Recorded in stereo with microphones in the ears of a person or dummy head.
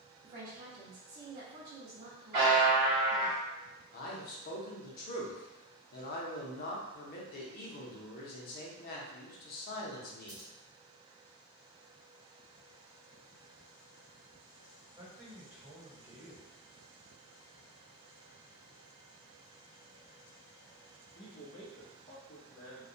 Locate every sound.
0.2 s a woman speaking: 20° right (ahead or behind), 0.6 m
2.3 s a buzzer: 35° right (ahead or behind), 0.8 m
3.9 s a man speaking: 50° left (ahead or behind), 0.7 m
10.3 s scissors: centre (ahead or behind), 0.7 m
14.8 s a man speaking: 25° right (ahead or behind), 1.1 m
21.1 s a man speaking: 30° left (ahead or behind), 0.7 m